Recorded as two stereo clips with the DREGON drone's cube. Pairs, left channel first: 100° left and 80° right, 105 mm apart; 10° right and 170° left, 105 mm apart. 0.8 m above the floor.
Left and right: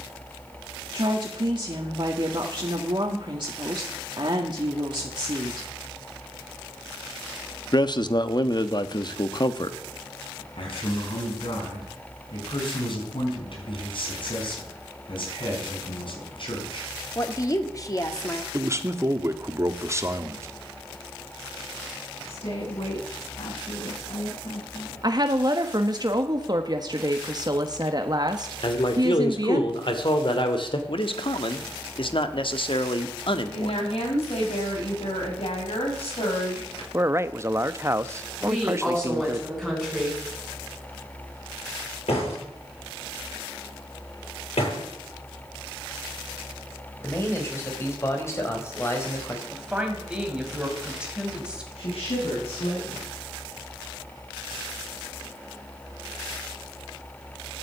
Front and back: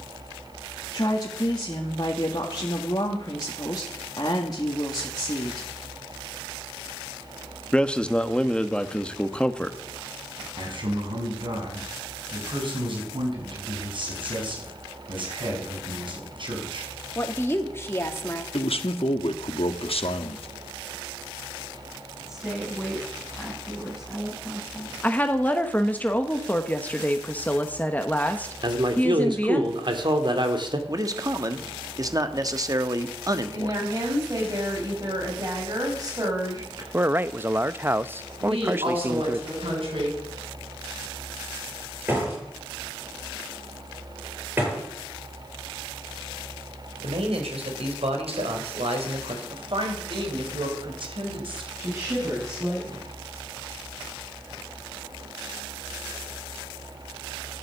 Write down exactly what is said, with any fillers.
Try to please him by the adoption of wrong principles, and you will succeed. Rest is not limited by physical comfort. After Muhammad died, a person was appointed to be his successor as head of the Muslim church. What do you? She asked Mark. It was Smith Oldwick who broke the silence. Stay awake after this. I had a letter from Mister Oglethorpe yesterday, Priscilla said at last. As my he feelings cooled, I saw that I was stepping. What is common is not necessarily unimportant. In their hands, they bear either a dagger, scourge. To our right was a large house. We also went to the country. The main interest of these bodies to us lies in the question. A fine thing if your pretenders. She shivered slightly.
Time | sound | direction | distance
0.9 | a woman speaking | 55° right | 1.7 m
7.7 | a man speaking | 65° left | 1.0 m
10.6 | a man speaking | 135° left | 5.5 m
17.1 | a woman speaking | 50° left | 1.9 m
18.5 | a man speaking | 20° right | 1.4 m
22.3 | a woman speaking | 85° left | 9 m
25.0 | a woman speaking | 80° right | 1.2 m
28.6 | a man speaking | 130° left | 2 m
30.9 | a man speaking | 120° left | 1.3 m
33.5 | a woman speaking | 115° left | 6 m
36.9 | a man speaking | 125° right | 0.5 m
38.4 | a woman speaking | 175° right | 8 m
42.1 | a door slam | 100° left | 10 m
47.0 | a man speaking | 165° left | 4.5 m
49.5 | a woman speaking | 160° right | 4.5 m
51.8 | a woman speaking | 110° left | 5.5 m